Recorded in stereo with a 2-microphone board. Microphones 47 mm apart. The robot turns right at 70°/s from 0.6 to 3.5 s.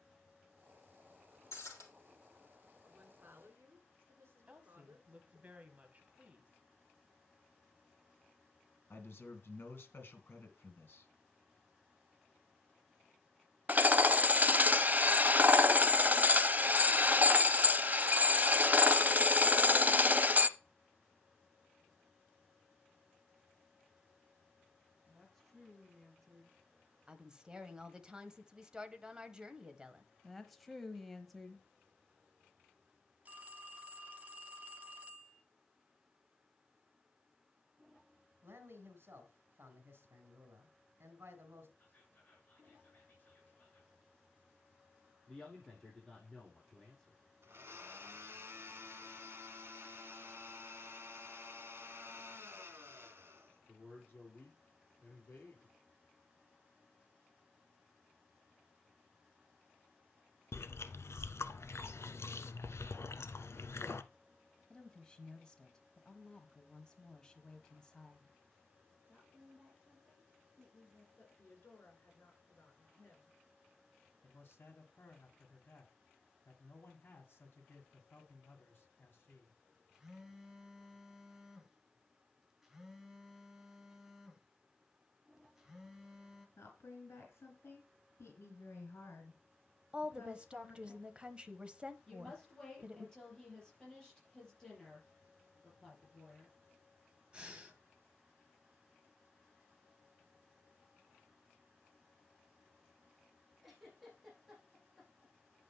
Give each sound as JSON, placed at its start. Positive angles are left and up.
{"t": 1.5, "sound": "breaking glass", "side_deg": 80, "distance_m": 3.0}
{"t": 2.9, "sound": "a woman speaking", "azimuth_deg": -160, "distance_m": 3.5}
{"t": 4.5, "sound": "a woman speaking", "side_deg": -30, "distance_m": 1.4}
{"t": 8.9, "sound": "a man speaking", "side_deg": 55, "distance_m": 2.0}
{"t": 13.7, "sound": "hammering", "side_deg": -35, "distance_m": 0.6}
{"t": 25.1, "sound": "a woman speaking", "side_deg": 10, "distance_m": 1.7}
{"t": 27.1, "sound": "a woman speaking", "side_deg": -15, "distance_m": 1.1}
{"t": 30.2, "sound": "a woman speaking", "side_deg": 5, "distance_m": 1.0}
{"t": 33.2, "sound": "a phone ringing", "side_deg": -30, "distance_m": 1.1}
{"t": 38.4, "sound": "a man speaking", "side_deg": -55, "distance_m": 2.5}
{"t": 41.8, "sound": "whispering", "side_deg": 40, "distance_m": 4.0}
{"t": 45.3, "sound": "a man speaking", "side_deg": 10, "distance_m": 8.0}
{"t": 47.4, "sound": "a blender", "side_deg": -55, "distance_m": 2.5}
{"t": 53.7, "sound": "a man speaking", "side_deg": 40, "distance_m": 5.0}
{"t": 60.5, "sound": "chewing", "side_deg": 70, "distance_m": 0.8}
{"t": 64.7, "sound": "a woman speaking", "side_deg": 20, "distance_m": 1.3}
{"t": 69.1, "sound": "a woman speaking", "side_deg": 30, "distance_m": 6.0}
{"t": 71.2, "sound": "a woman speaking", "side_deg": 50, "distance_m": 4.5}
{"t": 74.2, "sound": "a man speaking", "side_deg": 50, "distance_m": 2.0}
{"t": 79.9, "sound": "a phone buzzing", "side_deg": -10, "distance_m": 1.7}
{"t": 86.6, "sound": "a woman speaking", "side_deg": 65, "distance_m": 3.0}
{"t": 89.9, "sound": "a woman speaking", "side_deg": -20, "distance_m": 0.9}
{"t": 92.1, "sound": "a woman speaking", "side_deg": 15, "distance_m": 5.5}
{"t": 97.3, "sound": "breathing", "side_deg": -20, "distance_m": 1.8}
{"t": 103.6, "sound": "a giggle", "side_deg": 0, "distance_m": 4.5}